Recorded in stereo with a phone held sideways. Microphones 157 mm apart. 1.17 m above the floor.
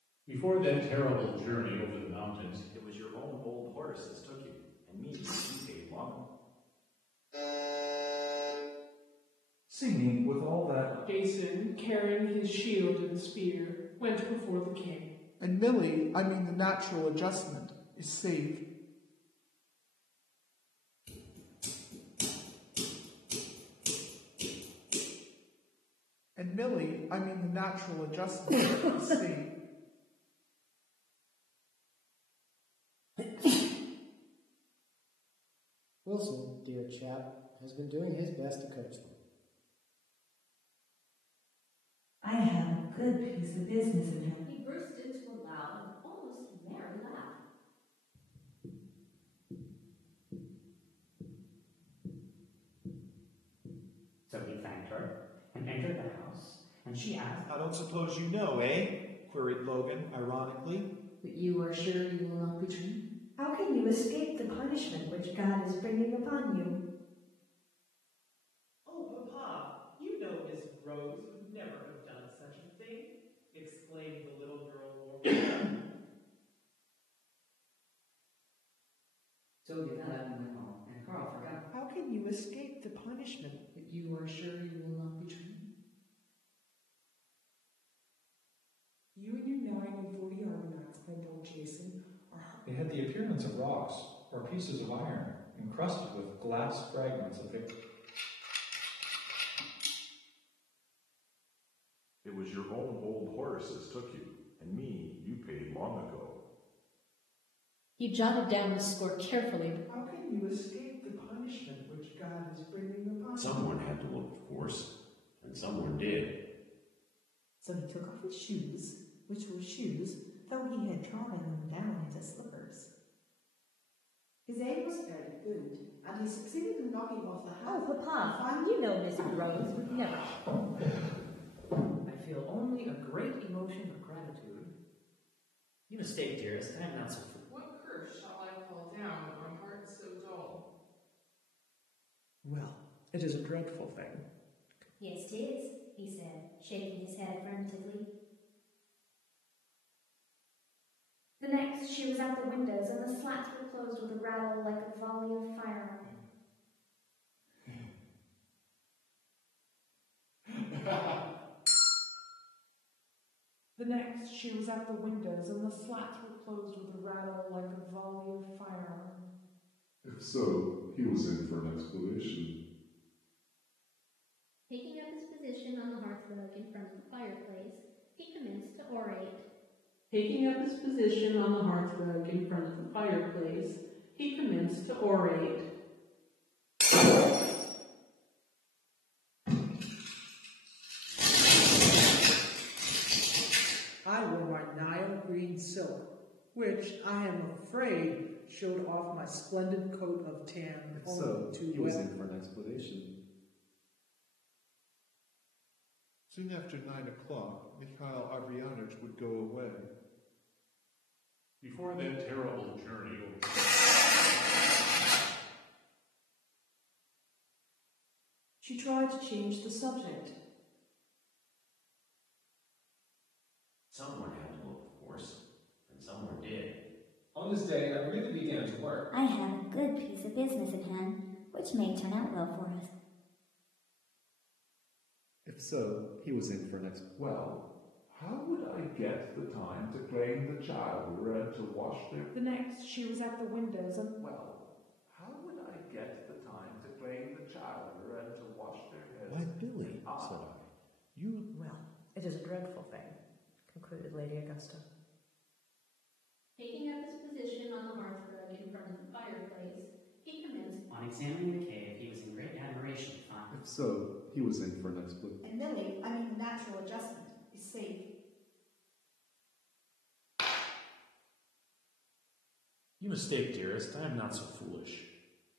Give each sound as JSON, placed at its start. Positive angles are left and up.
{"t": 0.3, "sound": "a man speaking", "side_deg": 35, "distance_m": 2.5}
{"t": 2.7, "sound": "a man speaking", "side_deg": 10, "distance_m": 1.9}
{"t": 5.1, "sound": "a dropped coin", "side_deg": -20, "distance_m": 0.7}
{"t": 7.3, "sound": "a buzzer", "side_deg": 65, "distance_m": 1.5}
{"t": 9.7, "sound": "a man speaking", "side_deg": -60, "distance_m": 0.9}
{"t": 11.1, "sound": "a woman speaking", "side_deg": 45, "distance_m": 1.5}
{"t": 15.4, "sound": "a woman speaking", "side_deg": 30, "distance_m": 0.5}
{"t": 21.1, "sound": "scissors", "side_deg": -60, "distance_m": 2.0}
{"t": 26.4, "sound": "a woman speaking", "side_deg": 10, "distance_m": 0.7}
{"t": 28.5, "sound": "a giggle", "side_deg": -60, "distance_m": 0.6}
{"t": 33.2, "sound": "a sneeze", "side_deg": -35, "distance_m": 0.5}
{"t": 36.1, "sound": "a man speaking", "side_deg": -30, "distance_m": 0.6}
{"t": 42.2, "sound": "a woman speaking", "side_deg": 80, "distance_m": 2.5}
{"t": 44.5, "sound": "a woman speaking", "side_deg": 80, "distance_m": 1.9}
{"t": 48.1, "sound": "footsteps", "side_deg": -40, "distance_m": 1.5}
{"t": 54.3, "sound": "a man speaking", "side_deg": 20, "distance_m": 1.1}
{"t": 57.5, "sound": "a man speaking", "side_deg": -45, "distance_m": 0.8}
{"t": 61.2, "sound": "a woman speaking", "side_deg": -20, "distance_m": 1.1}
{"t": 63.4, "sound": "a woman speaking", "side_deg": 15, "distance_m": 2.0}
{"t": 68.9, "sound": "a woman speaking", "side_deg": 35, "distance_m": 2.5}
{"t": 75.2, "sound": "a cough", "side_deg": 45, "distance_m": 3.5}
{"t": 79.7, "sound": "a man speaking", "side_deg": -40, "distance_m": 1.7}
{"t": 81.7, "sound": "a woman speaking", "side_deg": 50, "distance_m": 0.6}
{"t": 83.8, "sound": "a woman speaking", "side_deg": -75, "distance_m": 1.2}
{"t": 89.2, "sound": "a woman speaking", "side_deg": -80, "distance_m": 1.3}
{"t": 92.7, "sound": "a man speaking", "side_deg": -85, "distance_m": 1.4}
{"t": 97.7, "sound": "breathing", "side_deg": 60, "distance_m": 0.7}
{"t": 102.2, "sound": "a man speaking", "side_deg": 0, "distance_m": 0.8}
{"t": 108.0, "sound": "a woman speaking", "side_deg": 40, "distance_m": 0.7}
{"t": 109.9, "sound": "a woman speaking", "side_deg": 35, "distance_m": 3.5}
{"t": 113.4, "sound": "a man speaking", "side_deg": 60, "distance_m": 0.9}
{"t": 117.6, "sound": "a woman speaking", "side_deg": 40, "distance_m": 1.0}
{"t": 124.5, "sound": "a woman speaking", "side_deg": 65, "distance_m": 2.5}
{"t": 127.7, "sound": "a woman speaking", "side_deg": -20, "distance_m": 0.5}
{"t": 129.2, "sound": "breathing", "side_deg": 0, "distance_m": 3.0}
{"t": 132.1, "sound": "a man speaking", "side_deg": 40, "distance_m": 1.2}
{"t": 135.9, "sound": "a man speaking", "side_deg": 60, "distance_m": 1.1}
{"t": 137.5, "sound": "a woman speaking", "side_deg": -20, "distance_m": 3.0}
{"t": 142.4, "sound": "a woman speaking", "side_deg": 75, "distance_m": 0.5}
{"t": 145.0, "sound": "a woman speaking", "side_deg": 50, "distance_m": 1.6}
{"t": 151.4, "sound": "a woman speaking", "side_deg": -80, "distance_m": 1.1}
{"t": 156.0, "sound": "laughter", "side_deg": 75, "distance_m": 2.0}
{"t": 161.7, "sound": "a bell", "side_deg": 80, "distance_m": 2.0}
{"t": 163.8, "sound": "a woman speaking", "side_deg": -40, "distance_m": 1.1}
{"t": 170.0, "sound": "a man speaking", "side_deg": 60, "distance_m": 1.7}
{"t": 174.7, "sound": "a woman speaking", "side_deg": -60, "distance_m": 0.6}
{"t": 180.1, "sound": "a woman speaking", "side_deg": 60, "distance_m": 1.1}
{"t": 186.8, "sound": "breaking glass", "side_deg": -60, "distance_m": 1.9}
{"t": 189.5, "sound": "tape being pulled", "side_deg": -70, "distance_m": 1.9}
{"t": 194.1, "sound": "a woman speaking", "side_deg": -70, "distance_m": 0.7}
{"t": 200.9, "sound": "a man speaking", "side_deg": 20, "distance_m": 1.0}
{"t": 206.3, "sound": "a man speaking", "side_deg": 50, "distance_m": 0.6}
{"t": 211.6, "sound": "a man speaking", "side_deg": -5, "distance_m": 1.5}
{"t": 213.4, "sound": "tearing paper", "side_deg": 75, "distance_m": 0.9}
{"t": 218.6, "sound": "a woman speaking", "side_deg": -55, "distance_m": 1.3}
{"t": 223.9, "sound": "a man speaking", "side_deg": 0, "distance_m": 2.5}
{"t": 227.3, "sound": "a man speaking", "side_deg": -25, "distance_m": 2.5}
{"t": 229.1, "sound": "a woman speaking", "side_deg": 30, "distance_m": 0.7}
{"t": 235.5, "sound": "a man speaking", "side_deg": -65, "distance_m": 0.6}
{"t": 237.2, "sound": "a man speaking", "side_deg": 50, "distance_m": 0.7}
{"t": 242.3, "sound": "a woman speaking", "side_deg": -45, "distance_m": 0.9}
{"t": 244.2, "sound": "a man speaking", "side_deg": 15, "distance_m": 1.4}
{"t": 249.3, "sound": "a man speaking", "side_deg": -50, "distance_m": 0.5}
{"t": 251.5, "sound": "a woman speaking", "side_deg": 15, "distance_m": 0.8}
{"t": 256.6, "sound": "a woman speaking", "side_deg": 55, "distance_m": 3.0}
{"t": 260.9, "sound": "a man speaking", "side_deg": -70, "distance_m": 1.6}
{"t": 263.5, "sound": "a man speaking", "side_deg": 25, "distance_m": 0.6}
{"t": 265.4, "sound": "a woman speaking", "side_deg": -25, "distance_m": 1.4}
{"t": 270.4, "sound": "a dropped coin", "side_deg": 25, "distance_m": 0.9}
{"t": 273.0, "sound": "a man speaking", "side_deg": -30, "distance_m": 0.7}